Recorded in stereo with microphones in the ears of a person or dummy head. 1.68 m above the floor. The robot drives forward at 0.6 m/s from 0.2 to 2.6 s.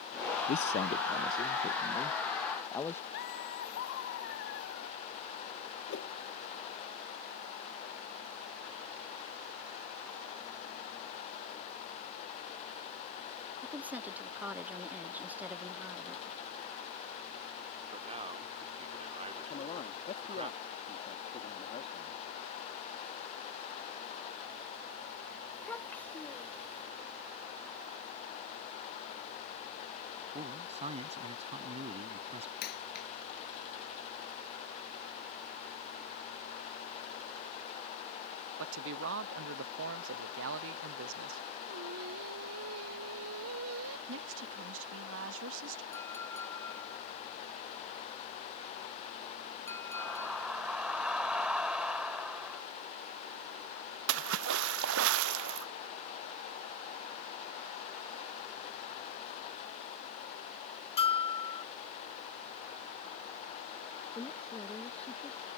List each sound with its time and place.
0.5 s a man speaking: 40° left (ahead or behind); by 3.0 s 15° left (ahead or behind)
3.1 s laughter: 65° left (ahead or behind)
5.9 s a whoosh: 65° left (ahead or behind)
13.6 s a woman speaking: 10° right (ahead or behind)
17.9 s a man speaking: 35° right (ahead or behind)
19.5 s a man speaking: 35° left (ahead or behind)
25.5 s a child speaking: 10° left (ahead or behind)
30.3 s a man speaking: 35° right (ahead or behind)
32.6 s a dropped coin: 55° left (ahead or behind)
38.6 s a man speaking: 75° right (ahead or behind)
41.7 s singing: 85° right
44.1 s a woman speaking: 70° right (ahead or behind)
45.9 s a clink: 15° left (ahead or behind)
49.9 s breathing: 5° right (ahead or behind)
54.1 s a splash: 75° right (ahead or behind)
61.0 s a bell: 30° left (ahead or behind)
64.2 s a woman speaking: 10° left (ahead or behind)